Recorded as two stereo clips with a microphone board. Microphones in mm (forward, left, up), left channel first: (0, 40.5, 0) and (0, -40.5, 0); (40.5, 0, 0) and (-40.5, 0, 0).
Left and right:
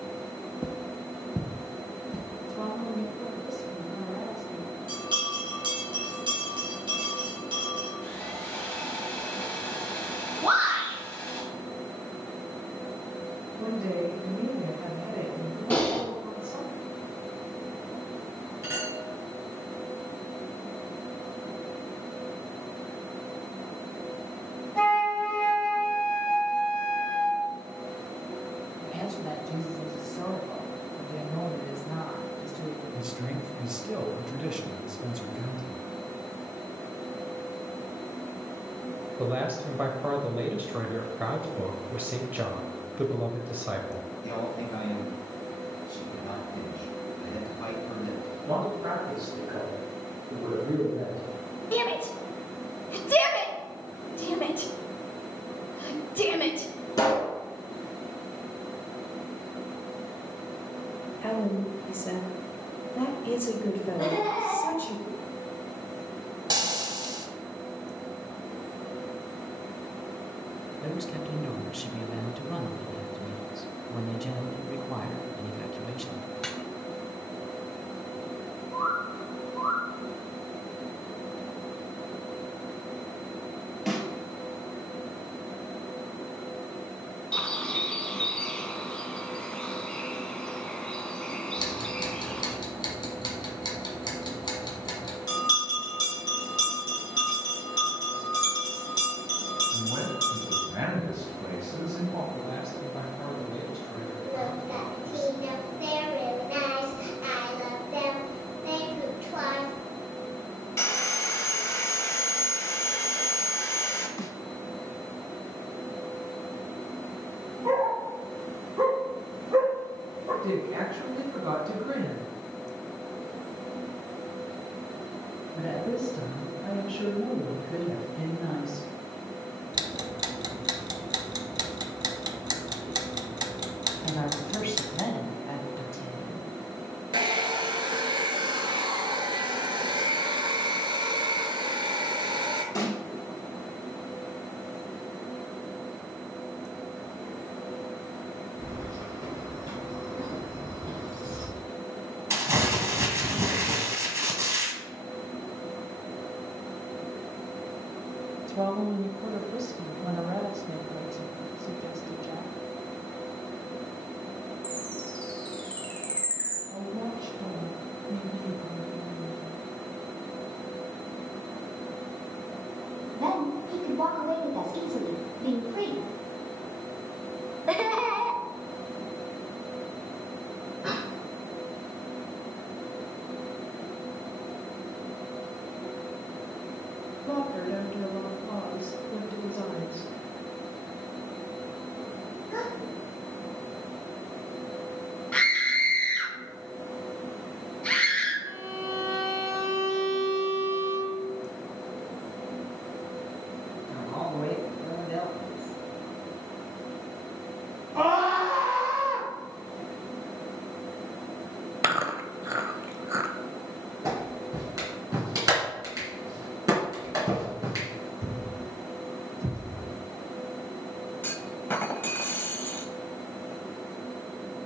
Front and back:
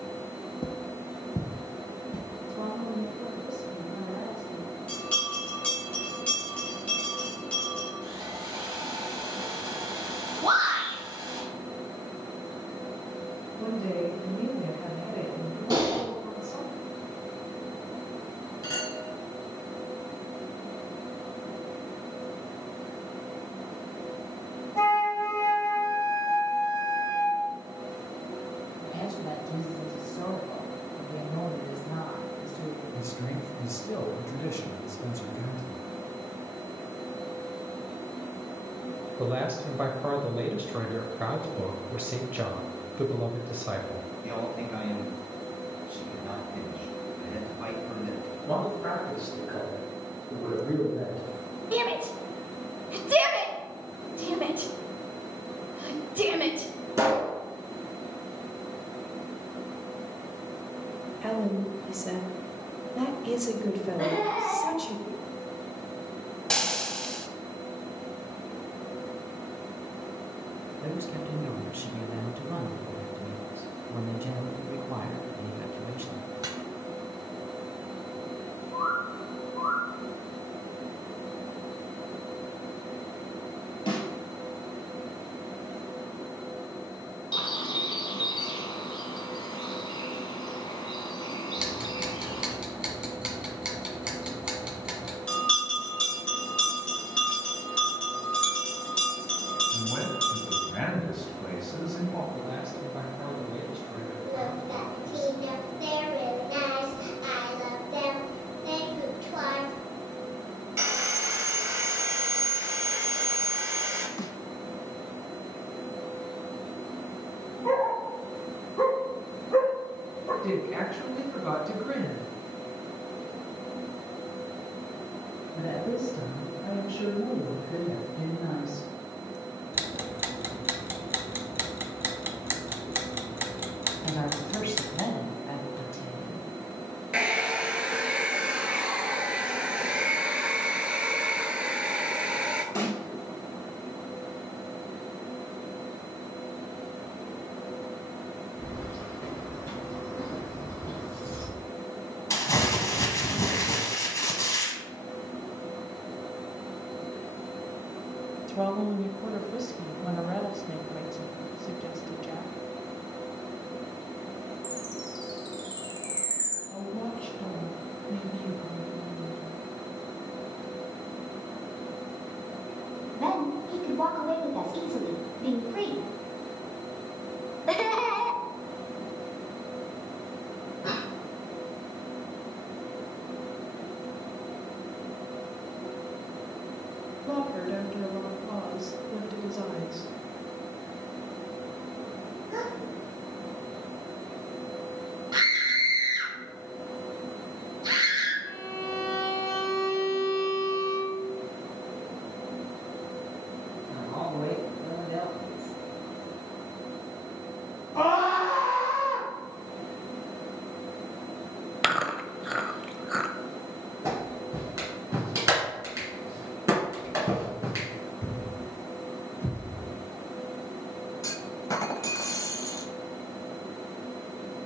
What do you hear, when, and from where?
0.6 s footsteps: 20° right, 1.0 m; by 2.2 s 10° right, 3 m
2.5 s a woman speaking: 175° right, 3 m
4.9 s a bell: 75° right, 3 m
8.0 s sawing: 150° left, 3.5 m
10.4 s a shout: 150° right, 3 m
13.6 s a woman speaking: 35° right, 3 m
15.7 s typing on a keyboard: 160° left, 3 m
18.6 s a clink: 35° right, 3 m
24.8 s a flute: 20° left, 0.9 m
28.8 s a woman speaking: 10° left, 2.5 m
32.9 s a man speaking: 15° right, 1.3 m
39.2 s a man speaking: 135° right, 1.0 m
44.2 s a man speaking: 110° left, 3 m
48.5 s a man speaking: 70° right, 4 m
51.7 s a shout: 130° left, 1.1 m
57.0 s a pop: 125° left, 2.5 m
61.2 s a woman speaking: 95° left, 1.3 m
64.0 s laughter: 70° left, 4 m
66.5 s frying: 80° right, 0.7 m
70.8 s a man speaking: 175° left, 0.9 m
76.4 s dripping: 175° left, 0.7 m
78.7 s a bird: 25° left, 3 m
83.9 s a snare drum: 5° right, 2.5 m
87.3 s a bird: 15° left, 0.8 m
91.6 s ticking: 105° left, 1.7 m
95.3 s a bell: 75° left, 2.5 m
99.7 s a man speaking: 85° right, 1.6 m
102.3 s a man speaking: 120° left, 1.9 m
104.2 s singing: 150° right, 2.5 m
110.8 s sawing: 135° left, 0.8 m
114.2 s a snare drum: 45° left, 0.5 m
117.7 s a dog barking: 45° right, 3 m
120.4 s a woman speaking: 90° right, 3 m
125.5 s a woman speaking: 10° left, 2 m
129.7 s ticking: 115° right, 0.7 m
134.0 s a woman speaking: 45° left, 2 m
137.1 s a hair dryer: 105° right, 0.8 m
142.8 s a snare drum: 50° left, 4 m
148.6 s keys jangling: 55° right, 3.5 m
152.3 s crumpling: 40° right, 1.2 m
158.5 s a woman speaking: 95° right, 1.1 m
164.6 s a chime: 165° left, 0.9 m
166.7 s a woman speaking: 70° right, 1.8 m
173.2 s a woman speaking: 105° right, 1.6 m
177.7 s laughter: 60° right, 0.9 m
180.8 s a cough: 15° right, 3 m
187.2 s a woman speaking: 100° left, 1.3 m
192.5 s a gasp: 145° left, 2.5 m
195.3 s a scream: 165° left, 2 m
198.4 s a violin: 45° right, 1.8 m
203.7 s a man speaking: 155° left, 4 m
207.9 s a scream: 40° right, 1.8 m
211.8 s chewing: 90° right, 0.7 m
214.1 s a clap: 130° right, 3 m
218.2 s a thud: 55° right, 0.7 m
221.2 s a clunk: 30° left, 0.6 m